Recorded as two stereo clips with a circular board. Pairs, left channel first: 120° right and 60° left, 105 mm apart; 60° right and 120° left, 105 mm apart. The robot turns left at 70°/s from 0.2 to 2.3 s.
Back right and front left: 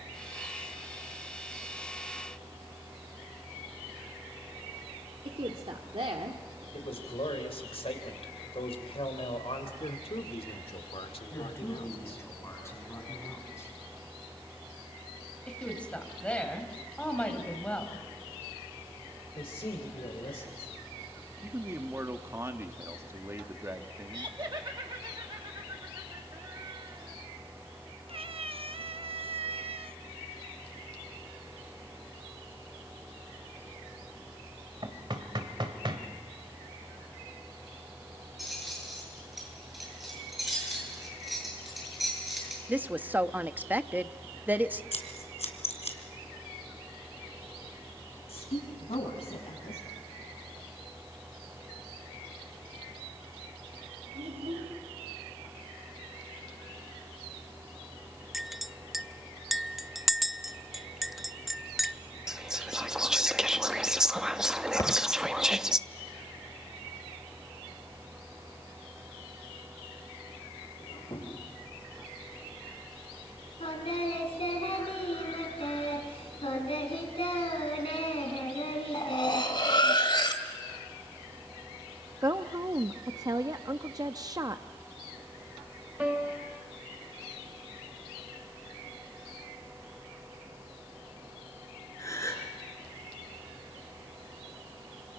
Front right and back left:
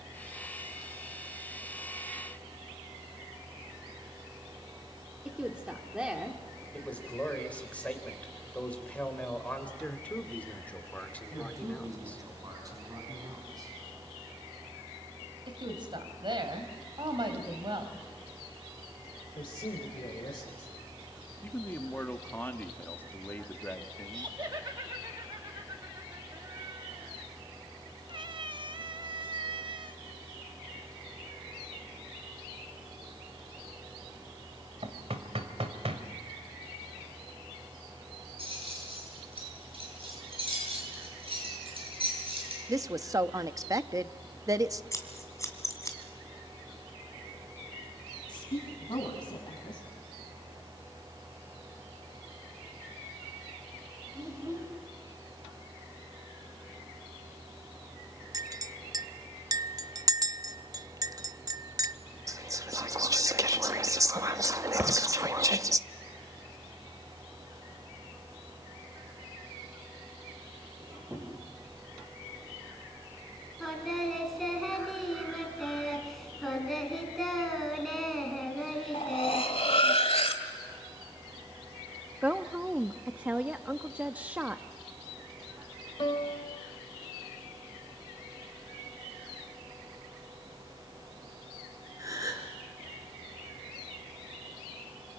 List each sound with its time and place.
5.2 s a woman speaking: 40° left, 1.7 m
6.7 s a man speaking: 135° right, 3.5 m
9.8 s a man speaking: 135° right, 1.9 m
11.3 s a man speaking: 175° left, 6 m
15.5 s a woman speaking: 160° left, 3.5 m
19.4 s a man speaking: 95° right, 3 m
21.4 s a man speaking: 5° left, 1.4 m
24.1 s laughter: 90° left, 1.0 m
28.1 s a cat meowing: 80° left, 0.7 m
34.8 s knocking: 100° left, 1.9 m
38.4 s keys jangling: 150° left, 8.5 m
42.7 s a woman speaking: 120° left, 0.6 m
44.9 s scissors: 120° right, 2.5 m
48.3 s a woman speaking: 105° right, 5.5 m
54.1 s a child speaking: 60° left, 3.5 m
58.3 s a clink: 145° left, 0.6 m
62.3 s whispering: 140° left, 0.6 m
64.8 s a thud: 175° right, 1.2 m
70.8 s a squeak: 165° right, 6 m
73.6 s singing: 150° right, 3.5 m
78.9 s cutlery clinking: 80° right, 1.7 m
82.2 s a woman speaking: 55° left, 0.6 m
86.0 s a piano: 15° right, 2.5 m
92.0 s a gasp: straight behind, 3.5 m